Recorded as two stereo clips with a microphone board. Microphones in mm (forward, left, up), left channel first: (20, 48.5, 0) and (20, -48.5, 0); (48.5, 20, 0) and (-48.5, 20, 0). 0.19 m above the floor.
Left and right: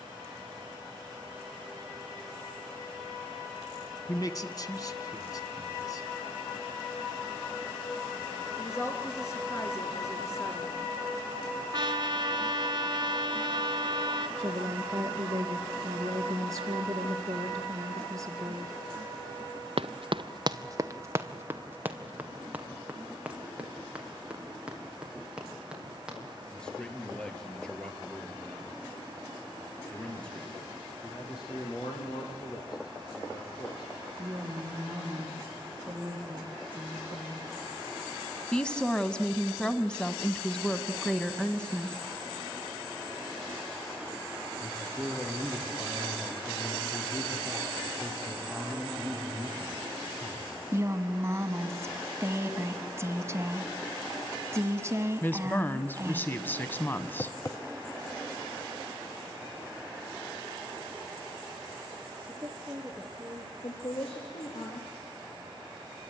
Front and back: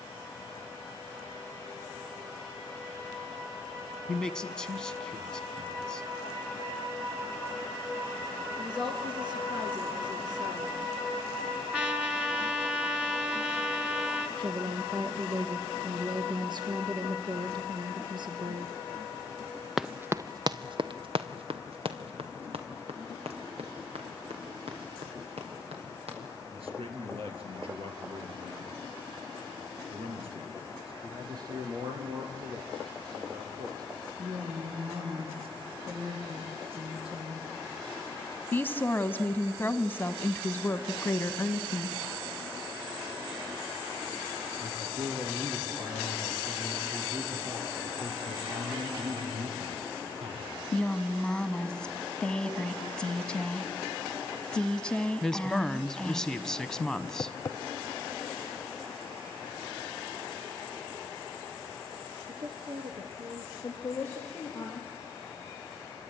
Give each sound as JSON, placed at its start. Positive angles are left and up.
{"t": 4.1, "sound": "a man speaking", "azimuth_deg": 80, "distance_m": 1.6}
{"t": 8.6, "sound": "a woman speaking", "azimuth_deg": 150, "distance_m": 3.0}
{"t": 11.7, "sound": "a trumpet", "azimuth_deg": -105, "distance_m": 2.5}
{"t": 14.4, "sound": "a woman speaking", "azimuth_deg": -145, "distance_m": 3.0}
{"t": 19.8, "sound": "running footsteps", "azimuth_deg": -90, "distance_m": 0.8}
{"t": 26.5, "sound": "a man speaking", "azimuth_deg": 170, "distance_m": 4.0}
{"t": 31.0, "sound": "a man speaking", "azimuth_deg": 130, "distance_m": 7.0}
{"t": 34.2, "sound": "a woman speaking", "azimuth_deg": -160, "distance_m": 9.0}
{"t": 38.5, "sound": "a woman speaking", "azimuth_deg": 25, "distance_m": 1.2}
{"t": 44.6, "sound": "a man speaking", "azimuth_deg": 175, "distance_m": 5.5}
{"t": 50.7, "sound": "a woman speaking", "azimuth_deg": -70, "distance_m": 1.3}
{"t": 55.2, "sound": "a woman speaking", "azimuth_deg": 75, "distance_m": 1.0}
{"t": 57.2, "sound": "tapping", "azimuth_deg": 40, "distance_m": 0.9}
{"t": 62.3, "sound": "a woman speaking", "azimuth_deg": -165, "distance_m": 3.0}
{"t": 63.6, "sound": "a woman speaking", "azimuth_deg": 70, "distance_m": 5.5}